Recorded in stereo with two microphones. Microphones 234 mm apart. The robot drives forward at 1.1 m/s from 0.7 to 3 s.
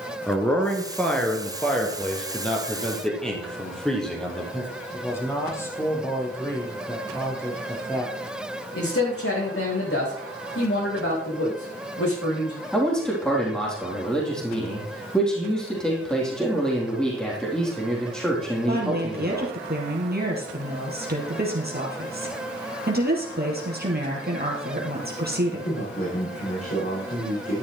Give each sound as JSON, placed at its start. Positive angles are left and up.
{"t": 0.3, "sound": "a man speaking", "side_deg": 5, "distance_m": 1.8}
{"t": 4.9, "sound": "a man speaking", "side_deg": 10, "distance_m": 3.5}
{"t": 8.8, "sound": "a man speaking", "side_deg": 70, "distance_m": 7.5}
{"t": 12.7, "sound": "a man speaking", "side_deg": 5, "distance_m": 4.0}
{"t": 18.7, "sound": "a woman speaking", "side_deg": -45, "distance_m": 3.0}
{"t": 25.5, "sound": "a man speaking", "side_deg": 40, "distance_m": 6.5}